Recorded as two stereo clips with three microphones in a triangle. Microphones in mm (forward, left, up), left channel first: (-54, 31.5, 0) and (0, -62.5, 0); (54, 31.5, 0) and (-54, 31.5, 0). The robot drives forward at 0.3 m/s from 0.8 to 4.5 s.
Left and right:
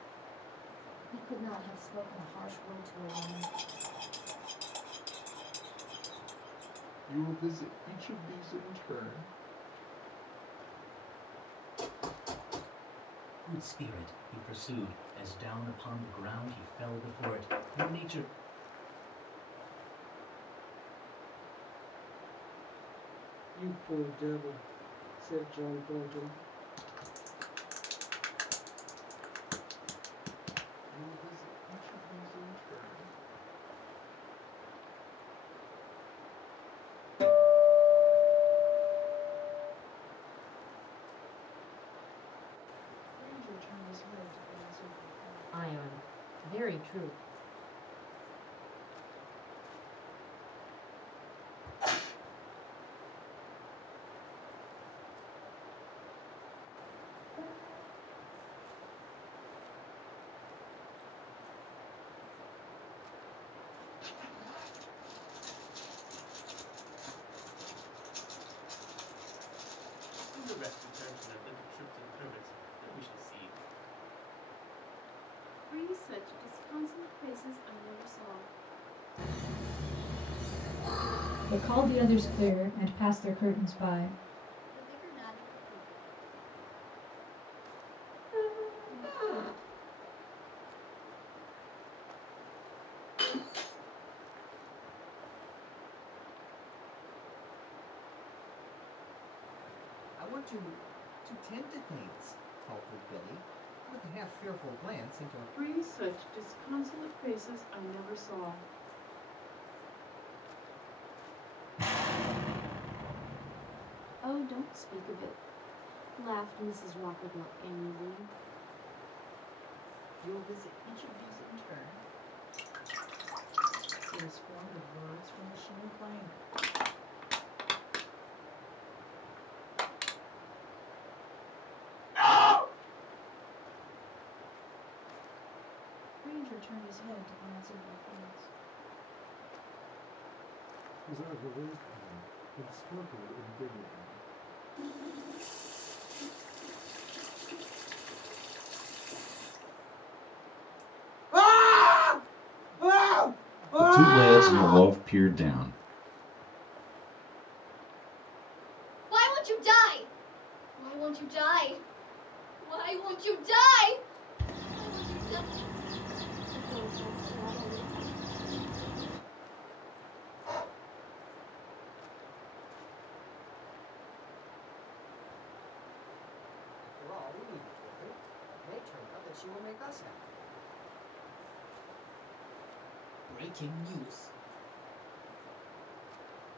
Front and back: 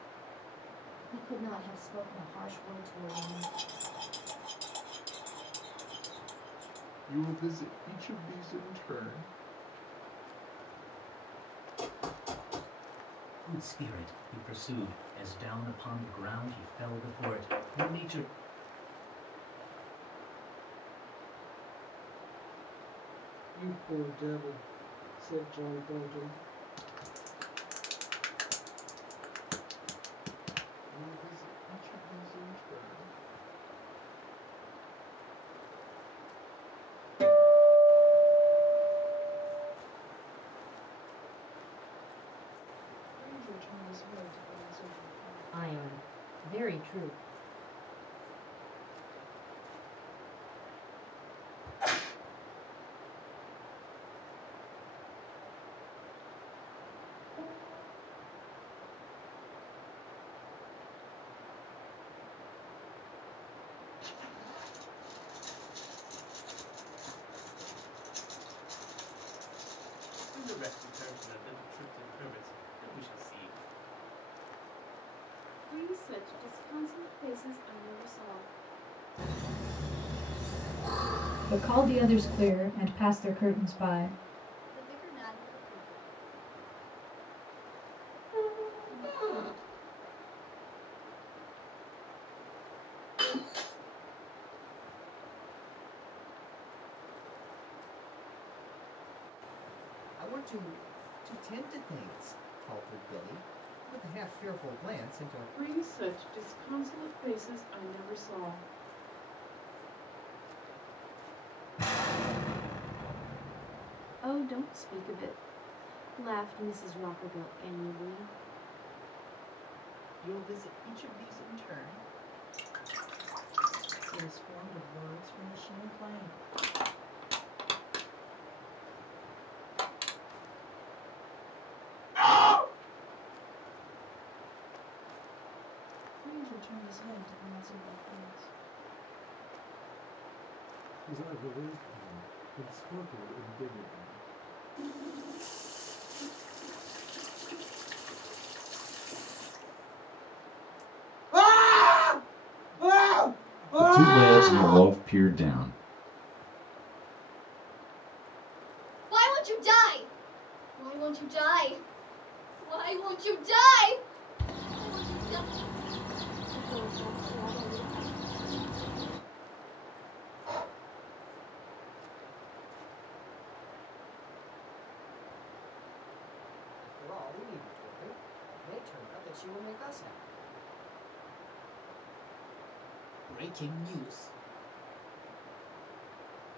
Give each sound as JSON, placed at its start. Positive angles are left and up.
{"t": 1.1, "sound": "a woman speaking", "azimuth_deg": 85, "distance_m": 1.7}
{"t": 3.1, "sound": "cutlery clinking", "azimuth_deg": -160, "distance_m": 1.1}
{"t": 7.1, "sound": "a man speaking", "azimuth_deg": 150, "distance_m": 1.3}
{"t": 11.8, "sound": "running footsteps", "azimuth_deg": 170, "distance_m": 1.8}
{"t": 13.4, "sound": "a man speaking", "azimuth_deg": 175, "distance_m": 1.4}
{"t": 17.2, "sound": "knocking", "azimuth_deg": 165, "distance_m": 1.6}
{"t": 23.6, "sound": "a woman speaking", "azimuth_deg": -160, "distance_m": 1.9}
{"t": 26.8, "sound": "a crack", "azimuth_deg": -115, "distance_m": 1.1}
{"t": 30.9, "sound": "a man speaking", "azimuth_deg": -155, "distance_m": 2.0}
{"t": 37.2, "sound": "a guitar", "azimuth_deg": 155, "distance_m": 1.1}
{"t": 43.2, "sound": "a woman speaking", "azimuth_deg": 180, "distance_m": 1.7}
{"t": 45.5, "sound": "a man speaking", "azimuth_deg": -150, "distance_m": 1.0}
{"t": 51.7, "sound": "a crack", "azimuth_deg": 95, "distance_m": 1.3}
{"t": 57.4, "sound": "a piano", "azimuth_deg": -145, "distance_m": 1.1}
{"t": 64.0, "sound": "a zipper", "azimuth_deg": -145, "distance_m": 1.4}
{"t": 70.3, "sound": "a man speaking", "azimuth_deg": 170, "distance_m": 1.6}
{"t": 75.7, "sound": "a woman speaking", "azimuth_deg": 170, "distance_m": 1.8}
{"t": 79.2, "sound": "laughter", "azimuth_deg": 70, "distance_m": 1.2}
{"t": 81.5, "sound": "a woman speaking", "azimuth_deg": 95, "distance_m": 1.8}
{"t": 84.8, "sound": "a woman speaking", "azimuth_deg": 75, "distance_m": 1.3}
{"t": 88.3, "sound": "a squeak", "azimuth_deg": -160, "distance_m": 1.5}
{"t": 93.2, "sound": "breaking glass", "azimuth_deg": 145, "distance_m": 0.9}
{"t": 100.2, "sound": "a man speaking", "azimuth_deg": -120, "distance_m": 1.0}
{"t": 105.6, "sound": "a woman speaking", "azimuth_deg": -170, "distance_m": 2.0}
{"t": 111.8, "sound": "an explosion", "azimuth_deg": -25, "distance_m": 0.6}
{"t": 114.2, "sound": "a woman speaking", "azimuth_deg": 100, "distance_m": 1.2}
{"t": 120.2, "sound": "a man speaking", "azimuth_deg": 90, "distance_m": 1.2}
{"t": 122.5, "sound": "dripping", "azimuth_deg": -140, "distance_m": 1.1}
{"t": 124.1, "sound": "a woman speaking", "azimuth_deg": 140, "distance_m": 1.2}
{"t": 126.5, "sound": "crushing", "azimuth_deg": -155, "distance_m": 0.5}
{"t": 132.2, "sound": "a scream", "azimuth_deg": -175, "distance_m": 1.1}
{"t": 136.2, "sound": "a woman speaking", "azimuth_deg": -160, "distance_m": 2.0}
{"t": 141.1, "sound": "a man speaking", "azimuth_deg": -160, "distance_m": 1.2}
{"t": 144.8, "sound": "a running tap", "azimuth_deg": -175, "distance_m": 0.8}
{"t": 151.3, "sound": "a scream", "azimuth_deg": 170, "distance_m": 1.2}
{"t": 153.8, "sound": "a man speaking", "azimuth_deg": -150, "distance_m": 1.2}
{"t": 159.1, "sound": "a shout", "azimuth_deg": 150, "distance_m": 1.9}
{"t": 164.4, "sound": "a bird", "azimuth_deg": -35, "distance_m": 0.5}
{"t": 170.4, "sound": "breathing", "azimuth_deg": 165, "distance_m": 0.6}
{"t": 176.8, "sound": "a man speaking", "azimuth_deg": 165, "distance_m": 1.3}
{"t": 183.3, "sound": "a man speaking", "azimuth_deg": 125, "distance_m": 1.4}